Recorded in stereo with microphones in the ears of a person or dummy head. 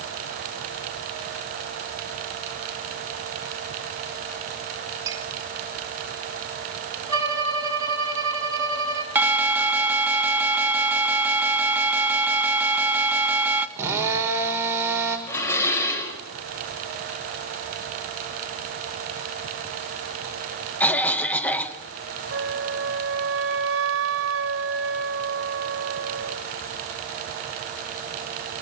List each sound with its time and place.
5.1 s a clink: 25° right (ahead or behind), 3 m
7.1 s a violin: 25° right (ahead or behind), 5.5 m
9.2 s an alarm: 15° right (ahead or behind), 1.9 m
13.8 s a drill: 20° right (ahead or behind), 4.5 m
15.3 s dishes clattering: 10° left (ahead or behind), 6 m
20.8 s a cough: 5° left (ahead or behind), 2.5 m
22.3 s a flute: 70° right (ahead or behind), 1.4 m